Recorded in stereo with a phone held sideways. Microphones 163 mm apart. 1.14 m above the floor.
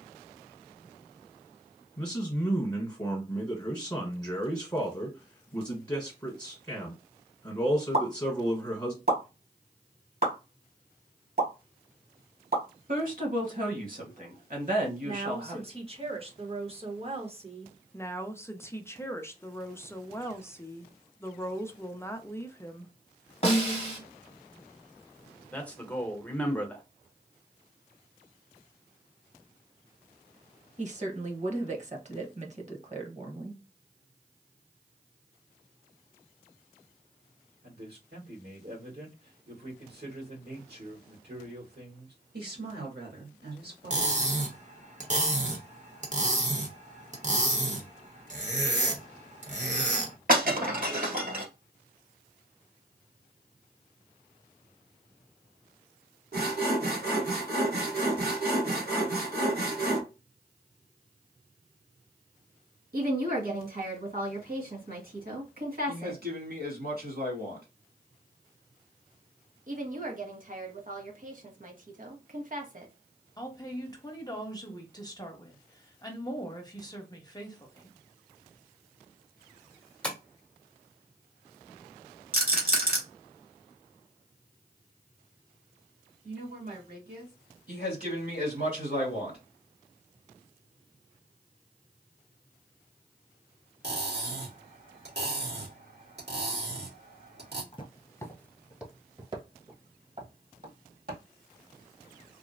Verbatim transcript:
Missus Moon informed me that her son, Jerry's father, was a desperate scamp, and also that several of her husbands... First I will tell you something, and then you now, shall have... Now, since he cherished the rose so well, see... Now, since he cherished the rose so well, see... The rose will not leave him. That's the goal. Remember that. He certainly would have accepted it, Mattia declared warmly. And this can be made evident if we consider the nature of material things. He smiled rather at his father. Even you are getting tired with all your patience, my Tito. Confess it. He has given me as much as I want. Even you are getting tired with all your patience, my Tito. Confess it. I'll pay you twenty dollars a week to start with, and more if you serve me faithfully. You know where my rig is? He has given me as much as I want.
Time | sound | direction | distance
2.0 | a man speaking | 20° left (ahead or behind) | 1.1 m
7.9 | a pop | 60° right (ahead or behind) | 1.9 m
12.9 | a woman speaking | 55° right (ahead or behind) | 1.4 m
15.0 | a woman speaking | 35° right (ahead or behind) | 0.9 m
17.9 | a woman speaking | 15° left (ahead or behind) | 0.5 m
23.4 | a snare drum | 35° left (ahead or behind) | 0.9 m
25.5 | a man speaking | 5° left (ahead or behind) | 1.0 m
30.8 | a woman speaking | 45° right (ahead or behind) | 1.0 m
37.6 | a man speaking | 70° right (ahead or behind) | 2 m
42.3 | a woman speaking | 70° right (ahead or behind) | 1.8 m
43.9 | cutlery clinking | 45° right (ahead or behind) | 1.0 m
50.3 | breaking glass | 60° right (ahead or behind) | 2 m
56.3 | sawing | 65° right (ahead or behind) | 1.2 m
62.9 | a woman speaking | 65° right (ahead or behind) | 1.8 m
65.9 | a man speaking | 70° right (ahead or behind) | 1.9 m
69.7 | a woman speaking | 55° right (ahead or behind) | 1.0 m
73.4 | a woman speaking | 20° left (ahead or behind) | 1.0 m
80.0 | tapping | 5° left (ahead or behind) | 1.1 m
82.3 | a rattle | 60° right (ahead or behind) | 1.3 m
86.2 | a woman speaking | 70° right (ahead or behind) | 2.5 m
87.7 | a man speaking | 65° right (ahead or behind) | 2.5 m
93.8 | cutlery clinking | 85° right | 1.5 m
97.7 | footsteps | 35° left (ahead or behind) | 1.3 m